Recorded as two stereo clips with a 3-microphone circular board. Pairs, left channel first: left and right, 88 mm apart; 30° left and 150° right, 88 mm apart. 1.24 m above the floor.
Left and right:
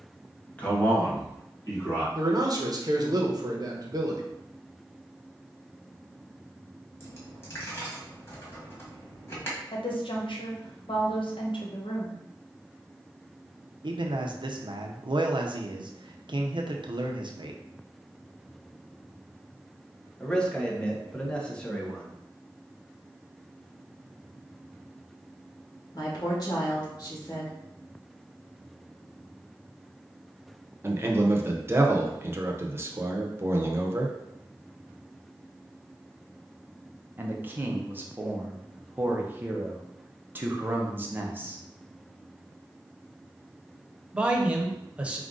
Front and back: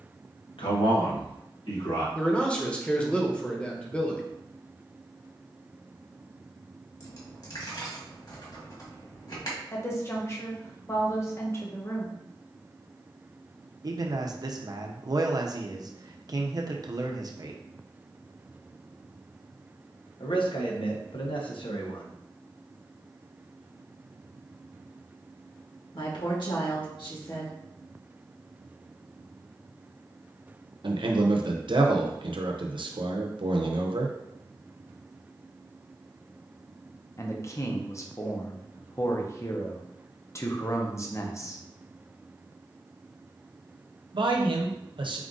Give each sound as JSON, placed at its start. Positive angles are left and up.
{"t": 0.6, "sound": "a man speaking", "azimuth_deg": 15, "distance_m": 1.1}
{"t": 2.1, "sound": "a man speaking", "azimuth_deg": -45, "distance_m": 1.0}
{"t": 7.0, "sound": "a dropped coin", "azimuth_deg": 40, "distance_m": 1.5}
{"t": 9.7, "sound": "a woman speaking", "azimuth_deg": 85, "distance_m": 1.1}
{"t": 13.8, "sound": "a man speaking", "azimuth_deg": -110, "distance_m": 0.7}
{"t": 20.2, "sound": "a man speaking", "azimuth_deg": 10, "distance_m": 1.0}
{"t": 25.9, "sound": "a woman speaking", "azimuth_deg": 50, "distance_m": 1.7}
{"t": 30.8, "sound": "a man speaking", "azimuth_deg": -150, "distance_m": 0.7}
{"t": 37.2, "sound": "a man speaking", "azimuth_deg": -25, "distance_m": 0.8}
{"t": 44.1, "sound": "a man speaking", "azimuth_deg": -170, "distance_m": 0.8}